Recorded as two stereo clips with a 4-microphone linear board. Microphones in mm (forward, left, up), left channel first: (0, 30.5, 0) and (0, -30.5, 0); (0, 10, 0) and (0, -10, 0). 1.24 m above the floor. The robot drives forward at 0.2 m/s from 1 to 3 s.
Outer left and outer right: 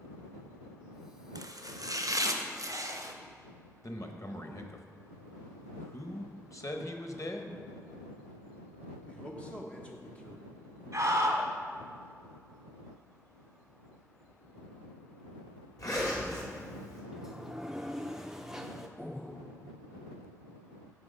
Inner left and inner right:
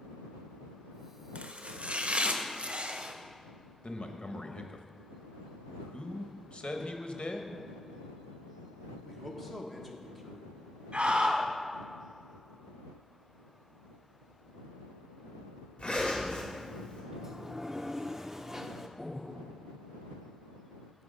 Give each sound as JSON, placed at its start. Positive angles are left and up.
{"t": 1.4, "sound": "chopping", "side_deg": -80, "distance_m": 0.7}
{"t": 3.8, "sound": "a man speaking", "side_deg": 55, "distance_m": 0.9}
{"t": 9.1, "sound": "a man speaking", "side_deg": 20, "distance_m": 1.3}
{"t": 10.9, "sound": "a scream", "side_deg": -55, "distance_m": 1.6}
{"t": 15.8, "sound": "a zipper", "side_deg": 75, "distance_m": 2.0}
{"t": 17.1, "sound": "a sliding door", "side_deg": -5, "distance_m": 0.6}
{"t": 19.0, "sound": "breathing", "side_deg": 35, "distance_m": 3.5}